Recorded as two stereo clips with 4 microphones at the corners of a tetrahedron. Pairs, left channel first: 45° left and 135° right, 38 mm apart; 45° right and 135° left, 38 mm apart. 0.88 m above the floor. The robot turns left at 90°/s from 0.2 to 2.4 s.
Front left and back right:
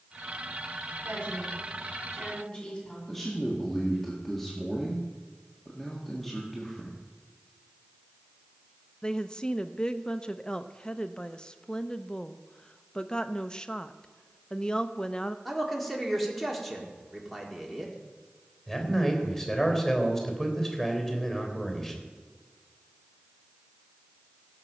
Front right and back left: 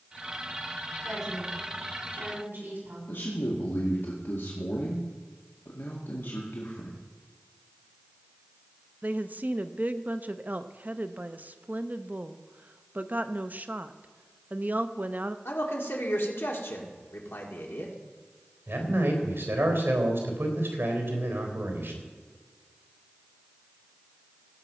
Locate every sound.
1.0 s a woman speaking: 130° right, 6.5 m; by 3.0 s 105° left, 6.5 m
3.1 s a man speaking: 40° right, 1.9 m
9.0 s a woman speaking: 110° left, 0.6 m
15.4 s a man speaking: 40° right, 1.9 m
18.7 s a man speaking: 120° left, 3.5 m